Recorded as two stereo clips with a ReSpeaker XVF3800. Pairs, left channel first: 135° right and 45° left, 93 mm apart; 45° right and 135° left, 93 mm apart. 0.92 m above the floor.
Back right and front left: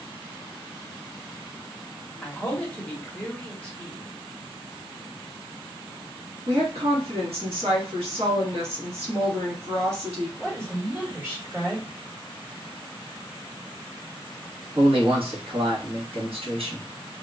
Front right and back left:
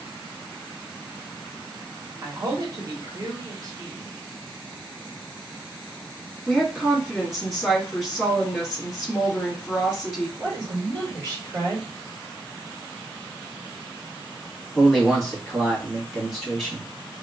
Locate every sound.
2.2 s a man speaking: 160° left, 1.1 m
6.5 s a woman speaking: 50° left, 1.6 m
10.4 s a woman speaking: 100° left, 1.3 m
14.8 s a man speaking: 45° left, 1.4 m